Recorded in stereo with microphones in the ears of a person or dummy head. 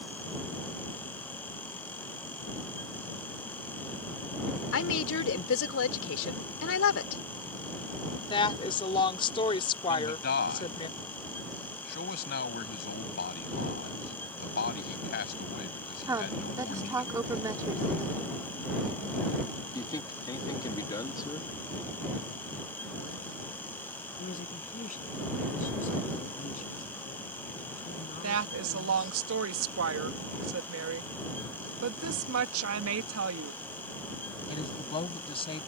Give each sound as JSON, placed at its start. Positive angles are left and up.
{"t": 4.7, "sound": "a woman speaking", "side_deg": 80}
{"t": 8.3, "sound": "a woman speaking", "side_deg": 30}
{"t": 9.9, "sound": "a man speaking", "side_deg": 60}
{"t": 16.1, "sound": "a woman speaking", "side_deg": -20}
{"t": 19.7, "sound": "a man speaking", "side_deg": 20}
{"t": 24.2, "sound": "a man speaking", "side_deg": 45}
{"t": 28.2, "sound": "a woman speaking", "side_deg": -85}
{"t": 34.5, "sound": "a woman speaking", "side_deg": 30}